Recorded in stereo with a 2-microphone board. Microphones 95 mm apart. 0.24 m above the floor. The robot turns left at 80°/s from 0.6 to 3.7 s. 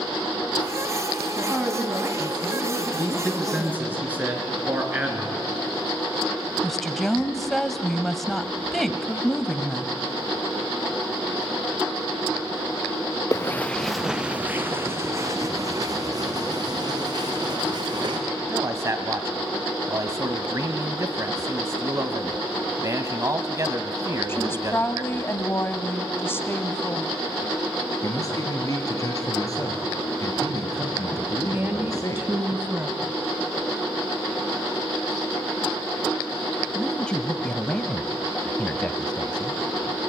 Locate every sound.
1.3 s a woman speaking: 5° left, 2.5 m; by 4.0 s 175° left, 2.5 m
3.0 s a man speaking: 40° left, 3.5 m; by 5.5 s 20° right, 3.5 m
6.6 s a woman speaking: 5° left (ahead or behind), 1.0 m
13.3 s footsteps: 30° left (ahead or behind), 1.2 m; by 18.2 s 50° right (ahead or behind), 5.5 m
18.5 s a man speaking: 35° right (ahead or behind), 1.2 m
24.3 s a woman speaking: 25° left (ahead or behind), 1.3 m
28.0 s a man speaking: 35° left (ahead or behind), 4 m
31.5 s a woman speaking: 25° right (ahead or behind), 1.5 m
36.8 s a man speaking: 10° left (ahead or behind), 1.0 m